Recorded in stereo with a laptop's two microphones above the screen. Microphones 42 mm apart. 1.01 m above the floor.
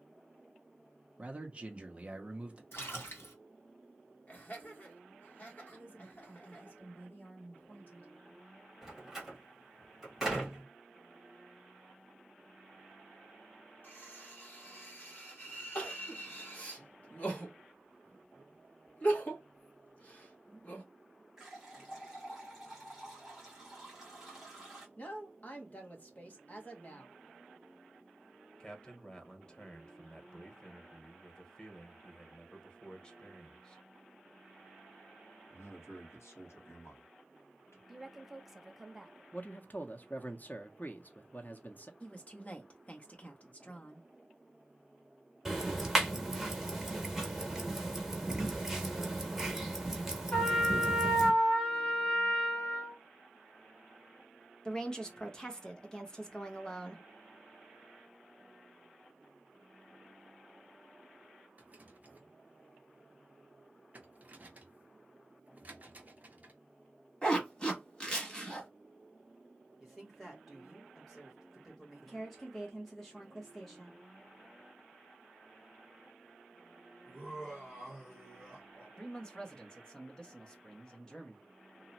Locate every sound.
1.2 s a man speaking: 30° right (ahead or behind), 0.6 m
2.7 s a splash: 65° left (ahead or behind), 1.1 m
4.3 s laughter: 40° left (ahead or behind), 1.1 m
5.7 s a woman speaking: 35° left (ahead or behind), 1.1 m
8.8 s a door slam: 5° right (ahead or behind), 1.1 m
13.8 s cutlery clinking: 50° left (ahead or behind), 1.6 m
15.8 s crying: 35° left (ahead or behind), 0.8 m
21.4 s a running tap: 5° right (ahead or behind), 1.3 m
25.0 s a woman speaking: 35° left (ahead or behind), 0.7 m
28.6 s a man speaking: 20° left (ahead or behind), 0.9 m
35.5 s a man speaking: 75° left (ahead or behind), 1.0 m
37.9 s a woman speaking: 5° right (ahead or behind), 0.7 m
39.3 s a man speaking: 40° left (ahead or behind), 0.5 m
42.0 s a woman speaking: 30° left (ahead or behind), 0.5 m
45.5 s ticking: 5° right (ahead or behind), 0.7 m
50.3 s a trumpet: 45° left (ahead or behind), 1.8 m
54.6 s a woman speaking: 15° left (ahead or behind), 0.6 m
61.6 s a rattle: 40° right (ahead or behind), 0.6 m
67.2 s a zipper: 25° left (ahead or behind), 0.9 m
69.8 s a woman speaking: centre (ahead or behind), 1.1 m
72.0 s a woman speaking: 5° left (ahead or behind), 0.7 m
77.0 s laughter: 5° left (ahead or behind), 1.5 m
79.0 s a man speaking: 15° left (ahead or behind), 0.7 m